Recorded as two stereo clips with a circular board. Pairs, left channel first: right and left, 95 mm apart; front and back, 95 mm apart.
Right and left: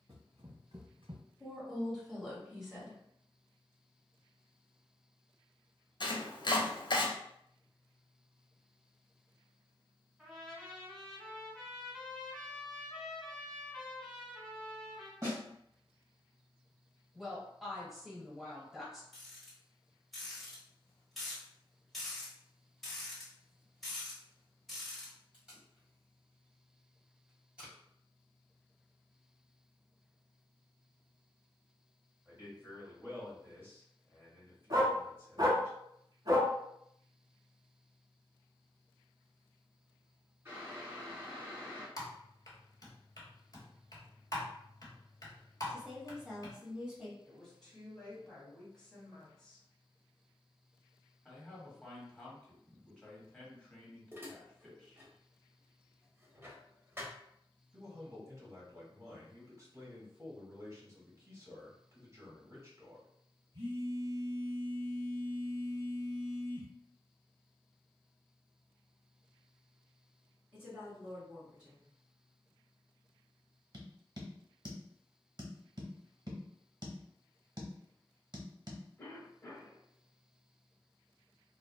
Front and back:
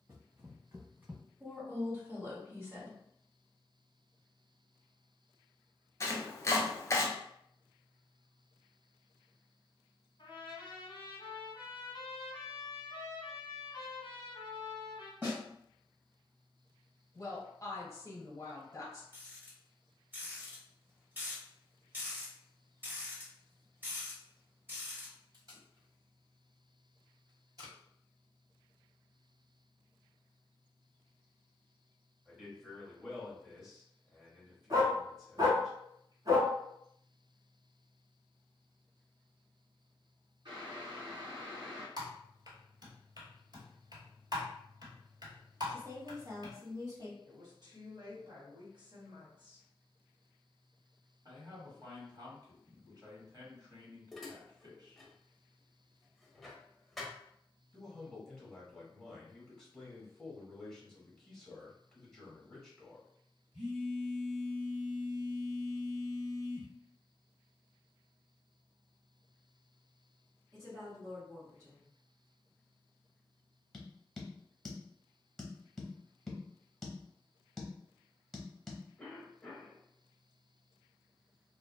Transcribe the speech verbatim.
"Poor old fellow," he said. Well, I've seen the wild ducks. I did fairly well at this, and in a few moments had reached. To save themselves, the newspaper. It was too late by weeks and months. I have a fine tom kitten, which I intend training to catch fish. To a humble intellect like mine, he would explain in full the relations of the Keesar to the German rich dog. It's about Lord Warburton.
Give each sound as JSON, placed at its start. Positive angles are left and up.
{"t": 0.1, "sound": "running footsteps", "azimuth_deg": 125, "distance_m": 2.0}
{"t": 1.4, "sound": "a woman speaking", "azimuth_deg": 165, "distance_m": 1.2}
{"t": 6.0, "sound": "chopping", "azimuth_deg": -60, "distance_m": 0.7}
{"t": 10.2, "sound": "a trumpet", "azimuth_deg": 0, "distance_m": 0.9}
{"t": 15.2, "sound": "a snare drum", "azimuth_deg": 125, "distance_m": 1.6}
{"t": 17.1, "sound": "a woman speaking", "azimuth_deg": 5, "distance_m": 1.0}
{"t": 19.1, "sound": "a rattle", "azimuth_deg": -175, "distance_m": 1.5}
{"t": 25.3, "sound": "tape being pulled", "azimuth_deg": 165, "distance_m": 1.7}
{"t": 32.2, "sound": "a man speaking", "azimuth_deg": 100, "distance_m": 1.5}
{"t": 34.7, "sound": "a dog barking", "azimuth_deg": 135, "distance_m": 0.7}
{"t": 40.5, "sound": "boiling", "azimuth_deg": 150, "distance_m": 1.8}
{"t": 42.0, "sound": "typing on a keyboard", "azimuth_deg": -140, "distance_m": 1.0}
{"t": 45.7, "sound": "a woman speaking", "azimuth_deg": 170, "distance_m": 1.2}
{"t": 47.2, "sound": "a woman speaking", "azimuth_deg": -170, "distance_m": 1.4}
{"t": 51.2, "sound": "a man speaking", "azimuth_deg": -165, "distance_m": 1.3}
{"t": 54.1, "sound": "dishes clattering", "azimuth_deg": 85, "distance_m": 0.6}
{"t": 57.7, "sound": "a man speaking", "azimuth_deg": 85, "distance_m": 1.1}
{"t": 63.5, "sound": "a phone buzzing", "azimuth_deg": 135, "distance_m": 1.9}
{"t": 70.5, "sound": "a woman speaking", "azimuth_deg": 170, "distance_m": 1.4}
{"t": 73.7, "sound": "tapping", "azimuth_deg": 80, "distance_m": 0.8}
{"t": 79.0, "sound": "a cough", "azimuth_deg": -70, "distance_m": 1.0}